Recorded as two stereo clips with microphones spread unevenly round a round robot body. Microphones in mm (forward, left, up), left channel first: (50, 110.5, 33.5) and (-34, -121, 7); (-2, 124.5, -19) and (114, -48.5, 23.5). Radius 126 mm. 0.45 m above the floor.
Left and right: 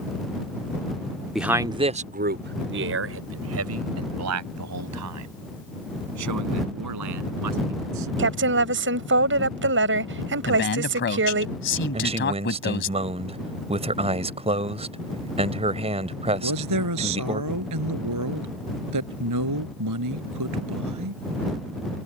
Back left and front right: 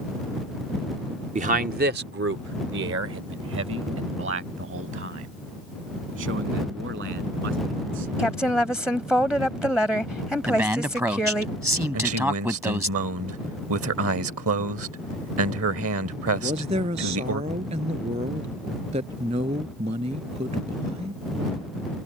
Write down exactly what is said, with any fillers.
Behind this group, the air had been heavy and black the whole time, showing that more land must be. Captain Levison folded up the letter and placed it securely. Seemed to talk with those. Moaned, with her eyes closed and her hand pressed Was there a to the sorrow in the world that no money could buy?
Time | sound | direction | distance
1.4 | a man speaking | 35° right | ?
8.2 | a woman speaking | 145° right | ?
10.5 | a man speaking | 25° left | ?
11.9 | a man speaking | 45° right | ?
16.4 | a woman speaking | 125° right | ?